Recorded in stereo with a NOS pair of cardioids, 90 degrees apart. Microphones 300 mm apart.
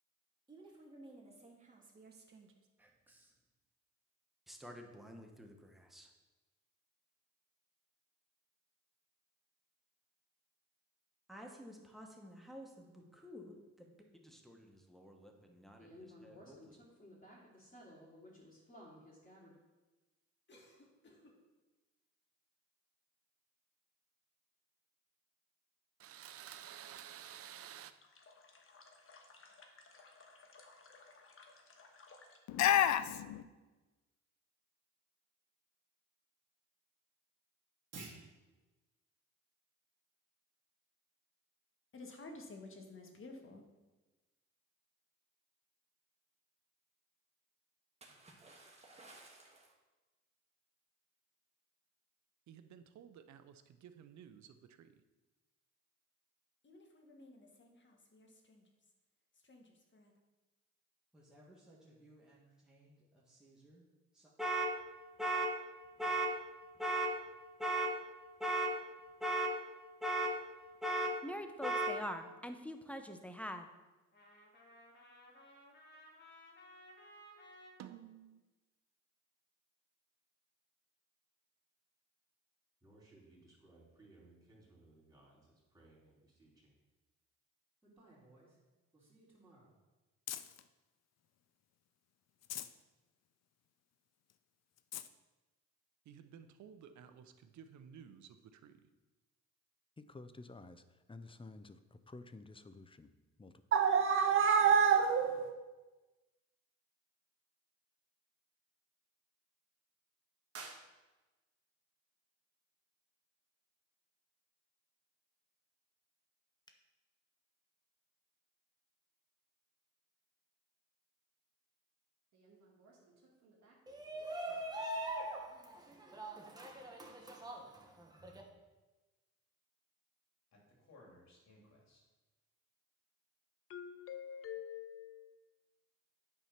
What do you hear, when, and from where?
0.5 s a woman speaking: 15° right, 3 m; by 2.7 s 50° right, 1.3 m
2.8 s whispering: 5° right, 1.8 m
4.5 s a man speaking: straight ahead, 1.3 m
11.3 s a woman speaking: straight ahead, 1.8 m
14.1 s a man speaking: straight ahead, 1.3 m
15.8 s a woman speaking: 25° left, 2.5 m
20.5 s a cough: 35° left, 2.5 m
26.0 s sawing: 50° right, 0.5 m
28.0 s a running tap: 45° left, 1.2 m
32.5 s a shout: 70° left, 0.6 m
37.9 s a clunk: 55° right, 2.5 m
41.9 s a woman speaking: 45° left, 1.6 m
48.0 s a splash: 20° right, 1.6 m
52.5 s a man speaking: 70° right, 0.8 m
56.6 s a woman speaking: 40° left, 1.7 m
61.1 s a woman speaking: straight ahead, 1.7 m
64.4 s an alarm: straight ahead, 1.3 m
71.2 s a woman speaking: 5° left, 0.8 m
74.1 s a trumpet: 35° left, 2.0 m
77.8 s a snare drum: 65° right, 0.6 m
82.8 s a man speaking: 10° right, 4 m
87.8 s a man speaking: 5° right, 3.5 m
90.3 s crumpling: 60° left, 0.5 m
96.0 s a man speaking: 70° right, 0.8 m
100.0 s a man speaking: 20° left, 0.6 m
103.7 s a scream: 45° right, 0.7 m
110.5 s a clap: 50° right, 1.6 m
116.7 s a finger snap: 15° left, 1.0 m
122.3 s a woman speaking: 70° right, 2 m
123.9 s a shout: 15° right, 1.6 m
130.5 s a man speaking: 65° left, 3 m
133.7 s a doorbell: 50° left, 0.5 m